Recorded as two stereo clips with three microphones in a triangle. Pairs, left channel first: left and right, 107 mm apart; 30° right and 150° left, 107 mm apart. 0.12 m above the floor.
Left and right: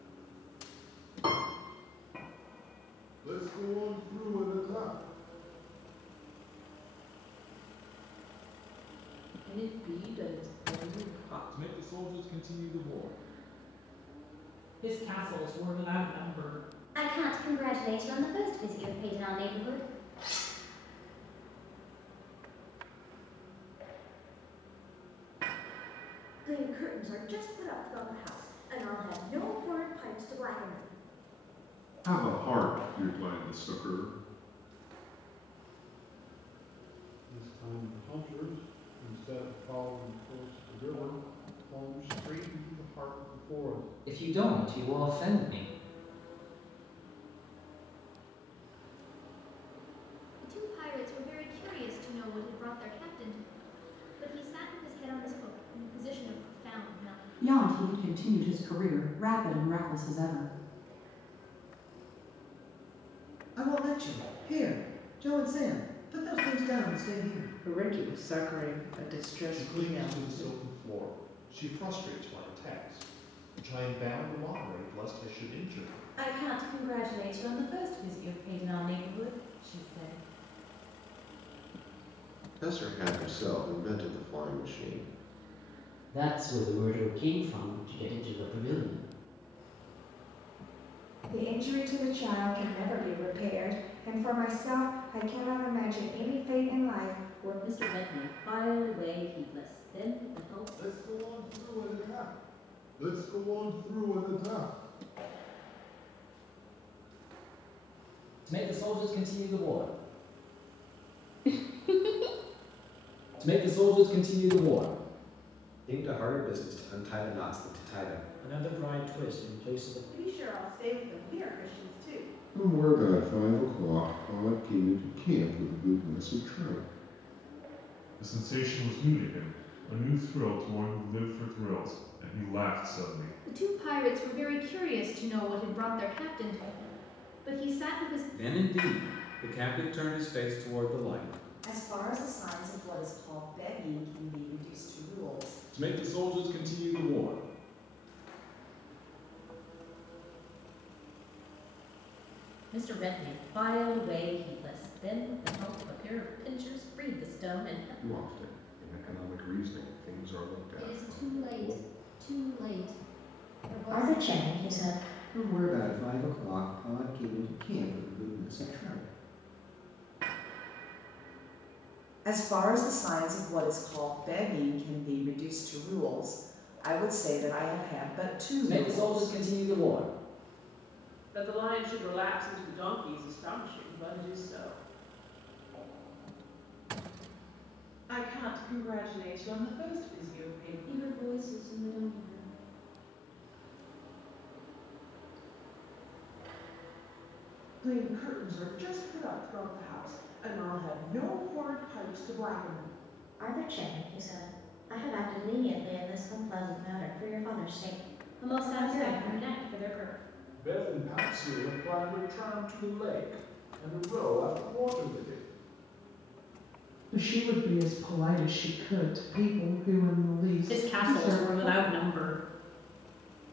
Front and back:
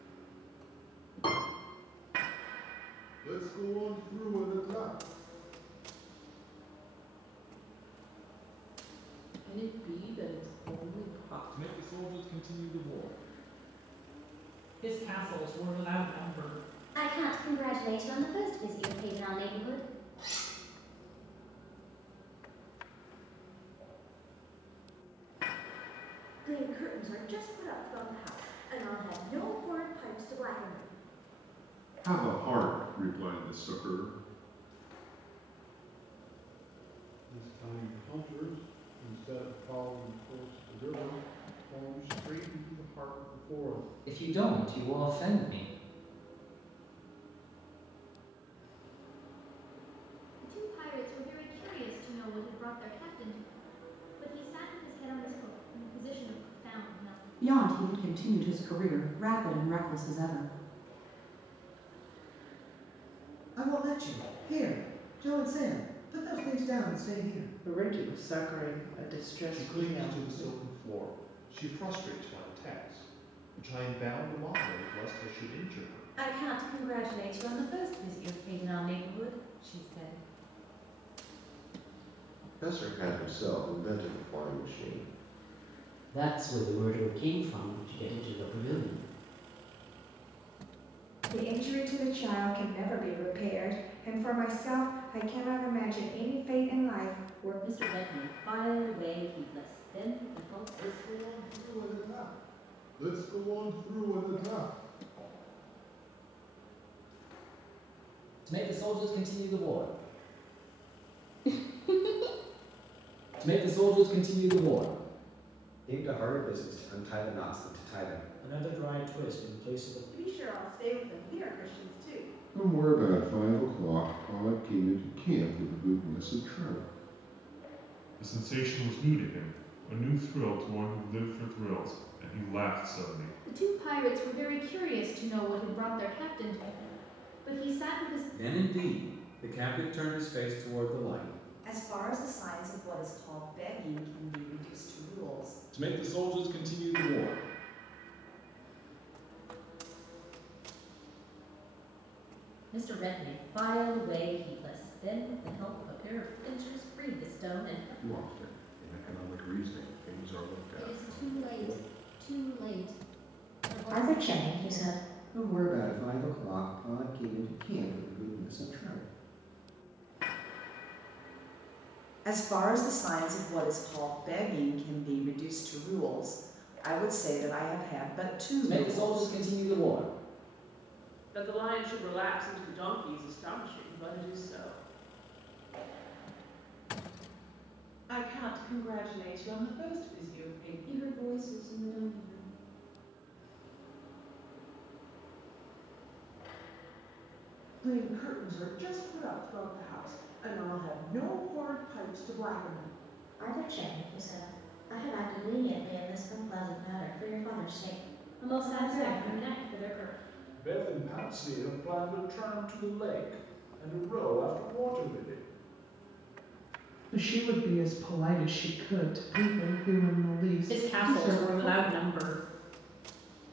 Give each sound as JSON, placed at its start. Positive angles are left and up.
{"t": 1.2, "sound": "a piano", "azimuth_deg": -55, "distance_m": 1.3}
{"t": 3.2, "sound": "a man speaking", "azimuth_deg": -105, "distance_m": 1.7}
{"t": 9.4, "sound": "a woman speaking", "azimuth_deg": -155, "distance_m": 1.1}
{"t": 11.5, "sound": "a man speaking", "azimuth_deg": -140, "distance_m": 1.6}
{"t": 14.8, "sound": "a woman speaking", "azimuth_deg": -125, "distance_m": 2.0}
{"t": 16.9, "sound": "a woman speaking", "azimuth_deg": -45, "distance_m": 1.7}
{"t": 20.2, "sound": "cutlery clinking", "azimuth_deg": 110, "distance_m": 1.5}
{"t": 26.5, "sound": "a woman speaking", "azimuth_deg": -145, "distance_m": 1.3}
{"t": 32.0, "sound": "a man speaking", "azimuth_deg": 115, "distance_m": 1.3}
{"t": 37.3, "sound": "a man speaking", "azimuth_deg": 110, "distance_m": 1.8}
{"t": 44.1, "sound": "a man speaking", "azimuth_deg": -70, "distance_m": 1.7}
{"t": 50.4, "sound": "a woman speaking", "azimuth_deg": -5, "distance_m": 1.1}
{"t": 57.4, "sound": "a woman speaking", "azimuth_deg": 70, "distance_m": 1.5}
{"t": 63.6, "sound": "a man speaking", "azimuth_deg": 160, "distance_m": 1.8}
{"t": 67.7, "sound": "a woman speaking", "azimuth_deg": -5, "distance_m": 1.4}
{"t": 69.5, "sound": "a man speaking", "azimuth_deg": -100, "distance_m": 2.0}
{"t": 76.2, "sound": "a woman speaking", "azimuth_deg": -125, "distance_m": 2.0}
{"t": 82.6, "sound": "a man speaking", "azimuth_deg": 5, "distance_m": 1.3}
{"t": 86.1, "sound": "a woman speaking", "azimuth_deg": -65, "distance_m": 2.0}
{"t": 91.3, "sound": "a woman speaking", "azimuth_deg": -105, "distance_m": 1.8}
{"t": 97.6, "sound": "a woman speaking", "azimuth_deg": 95, "distance_m": 1.3}
{"t": 100.8, "sound": "a man speaking", "azimuth_deg": 105, "distance_m": 1.7}
{"t": 103.0, "sound": "a man speaking", "azimuth_deg": 145, "distance_m": 1.9}
{"t": 108.5, "sound": "a man speaking", "azimuth_deg": 130, "distance_m": 2.0}
{"t": 111.5, "sound": "a giggle", "azimuth_deg": 20, "distance_m": 0.6}
{"t": 113.4, "sound": "a man speaking", "azimuth_deg": 95, "distance_m": 1.4}
{"t": 115.9, "sound": "a man speaking", "azimuth_deg": 10, "distance_m": 1.8}
{"t": 118.4, "sound": "a man speaking", "azimuth_deg": 150, "distance_m": 1.4}
{"t": 120.1, "sound": "a woman speaking", "azimuth_deg": -135, "distance_m": 1.6}
{"t": 122.5, "sound": "a man speaking", "azimuth_deg": 95, "distance_m": 1.2}
{"t": 128.2, "sound": "a man speaking", "azimuth_deg": 55, "distance_m": 1.9}
{"t": 133.5, "sound": "a woman speaking", "azimuth_deg": 15, "distance_m": 1.3}
{"t": 138.3, "sound": "a man speaking", "azimuth_deg": 160, "distance_m": 1.5}
{"t": 141.7, "sound": "a woman speaking", "azimuth_deg": 65, "distance_m": 1.9}
{"t": 145.7, "sound": "a man speaking", "azimuth_deg": -105, "distance_m": 1.2}
{"t": 152.7, "sound": "a woman speaking", "azimuth_deg": -170, "distance_m": 1.4}
{"t": 158.0, "sound": "a man speaking", "azimuth_deg": -75, "distance_m": 1.1}
{"t": 160.8, "sound": "a woman speaking", "azimuth_deg": -60, "distance_m": 2.0}
{"t": 163.9, "sound": "a woman speaking", "azimuth_deg": -110, "distance_m": 2.0}
{"t": 165.3, "sound": "a man speaking", "azimuth_deg": 120, "distance_m": 1.1}
{"t": 172.2, "sound": "a woman speaking", "azimuth_deg": -115, "distance_m": 1.3}
{"t": 178.6, "sound": "a man speaking", "azimuth_deg": -65, "distance_m": 1.5}
{"t": 181.3, "sound": "a woman speaking", "azimuth_deg": -110, "distance_m": 1.5}
{"t": 188.1, "sound": "a woman speaking", "azimuth_deg": 45, "distance_m": 1.7}
{"t": 190.9, "sound": "a woman speaking", "azimuth_deg": 45, "distance_m": 1.9}
{"t": 197.8, "sound": "a woman speaking", "azimuth_deg": -65, "distance_m": 1.8}
{"t": 203.4, "sound": "a woman speaking", "azimuth_deg": -40, "distance_m": 1.6}
{"t": 208.4, "sound": "a woman speaking", "azimuth_deg": 20, "distance_m": 1.6}
{"t": 210.6, "sound": "a man speaking", "azimuth_deg": -110, "distance_m": 1.9}
{"t": 217.1, "sound": "a woman speaking", "azimuth_deg": -120, "distance_m": 2.0}
{"t": 220.7, "sound": "a woman speaking", "azimuth_deg": 10, "distance_m": 1.3}